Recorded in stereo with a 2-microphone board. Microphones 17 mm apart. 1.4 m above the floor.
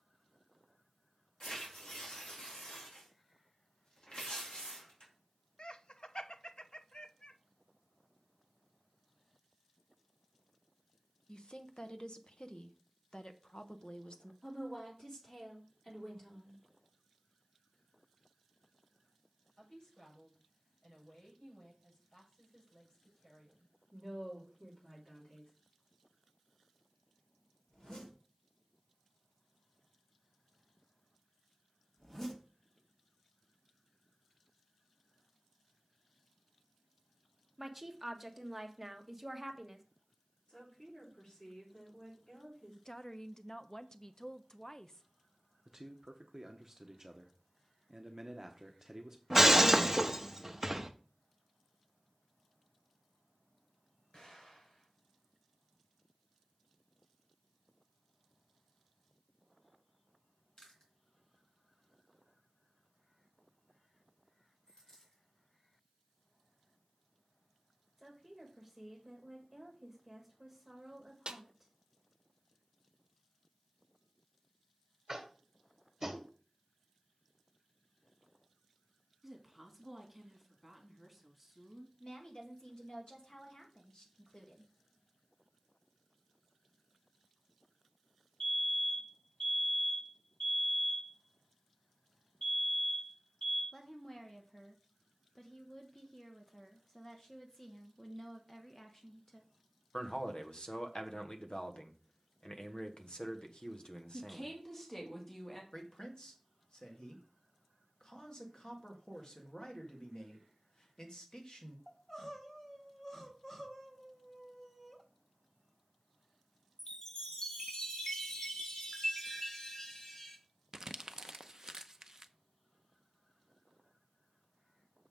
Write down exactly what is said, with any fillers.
You think that it is a pity, that it probably was the... Homer wagged his tail and went on. Up he scrabbled, and away he went as fast as his legs could carry him. No, replied Dantes. My chief object in life now is your happiness. So Peter perceived that when ill of his daughter, he did not want to be told twice. The two perfectly understood each other, and a minute after, Teddy was... So Peter perceived that when ill his guest was sorrow of heart. Is it possible I can have forgotten her so soon? Mammy doesn't seem to know just how it happened, she concluded. Let him weary of her. But he would be here with her, so that she would see him, would know of every action he took. Fern Holiday was so evidently developing, and Amory had considered that he was doing the same. He came to stay with you and... Great Prince, said he, cause a copper horse and rider to be made, and station...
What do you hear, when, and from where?
1.4 s tearing paper: 80° left, 3 m
5.6 s laughter: 80° left, 0.6 m
11.3 s a woman speaking: 75° left (ahead or behind), 0.9 m
14.4 s a woman speaking: 45° left (ahead or behind), 4 m
19.6 s a woman speaking: 75° left (ahead or behind), 5.5 m
23.9 s a woman speaking: 40° left (ahead or behind), 3 m
27.7 s a zipper: 80° left, 4.5 m
32.0 s a zipper: 30° left (ahead or behind), 1.6 m
37.6 s a woman speaking: 5° right (ahead or behind), 1.3 m
40.5 s a woman speaking: 65° left (ahead or behind), 6 m
42.9 s a woman speaking: 35° left (ahead or behind), 0.5 m
45.6 s a man speaking: 30° right (ahead or behind), 0.8 m
49.3 s breaking glass: 20° right (ahead or behind), 0.8 m
54.1 s an explosion: 75° left (ahead or behind), 5.5 m
60.6 s chewing: 40° left (ahead or behind), 2.5 m
64.7 s a dropped coin: 45° left (ahead or behind), 4 m
68.0 s a woman speaking: 15° right (ahead or behind), 2.0 m
71.3 s a snare drum: 85° right, 0.7 m
75.1 s tapping: 15° right (ahead or behind), 1.8 m
79.2 s a woman speaking: 15° right (ahead or behind), 3 m
82.0 s a woman speaking: 60° left (ahead or behind), 2 m
88.4 s a fire alarm: 65° left (ahead or behind), 5 m
93.7 s a woman speaking: 30° left (ahead or behind), 1.0 m
99.9 s a man speaking: 75° left (ahead or behind), 1.2 m
104.1 s a woman speaking: 15° left (ahead or behind), 2 m
105.7 s a man speaking: 65° left (ahead or behind), 1.9 m
111.9 s crying: 35° left (ahead or behind), 1.8 m
116.8 s a chime: 50° left (ahead or behind), 1.7 m
120.7 s crumpling: 35° right (ahead or behind), 0.5 m